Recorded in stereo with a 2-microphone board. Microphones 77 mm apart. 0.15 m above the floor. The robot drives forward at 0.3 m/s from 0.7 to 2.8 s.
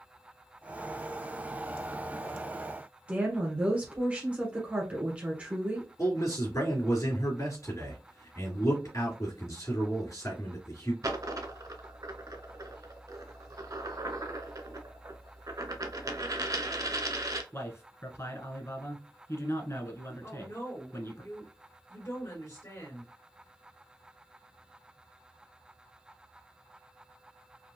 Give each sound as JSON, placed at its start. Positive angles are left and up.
{"t": 3.1, "sound": "a woman speaking", "side_deg": -20, "distance_m": 1.2}
{"t": 6.0, "sound": "a man speaking", "side_deg": 45, "distance_m": 2.0}
{"t": 11.0, "sound": "a dropped coin", "side_deg": -55, "distance_m": 0.6}
{"t": 17.5, "sound": "a man speaking", "side_deg": 40, "distance_m": 1.4}
{"t": 20.2, "sound": "a woman speaking", "side_deg": 40, "distance_m": 2.5}